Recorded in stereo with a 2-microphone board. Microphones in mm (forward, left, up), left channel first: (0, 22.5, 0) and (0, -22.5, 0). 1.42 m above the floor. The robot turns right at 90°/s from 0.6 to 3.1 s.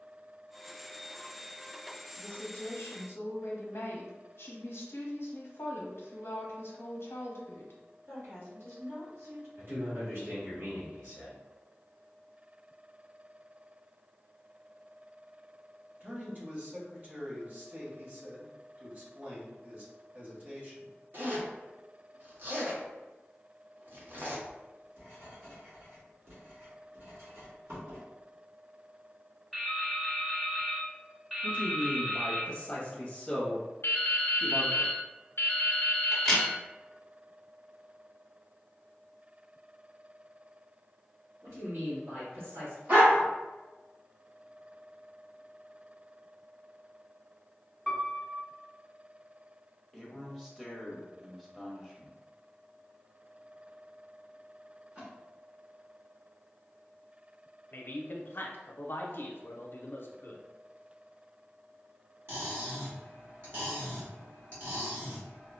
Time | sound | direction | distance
2.2 | a woman speaking | 25° left | 0.7 m
8.1 | a woman speaking | 70° right (ahead or behind) | 1.4 m
9.6 | a man speaking | 85° right | 1.8 m
16.0 | a man speaking | 50° right (ahead or behind) | 1.9 m
21.1 | a zipper | 45° right (ahead or behind) | 0.7 m
24.5 | writing | 70° right (ahead or behind) | 1.6 m
29.5 | dripping | centre (ahead or behind) | 1.2 m
31.4 | a man speaking | 10° left (ahead or behind) | 0.7 m
33.8 | dripping | 65° left (ahead or behind) | 0.6 m
36.1 | a crack | 5° left (ahead or behind) | 1.2 m
41.4 | a man speaking | 85° right | 1.6 m
42.9 | a dog barking | 45° right (ahead or behind) | 1.7 m
47.9 | a piano | 5° left (ahead or behind) | 0.5 m
49.9 | a man speaking | 5° right (ahead or behind) | 0.8 m
55.0 | a splash | 35° right (ahead or behind) | 1.1 m
57.7 | a man speaking | 50° left (ahead or behind) | 0.5 m
62.3 | cutlery clinking | 60° right (ahead or behind) | 1.6 m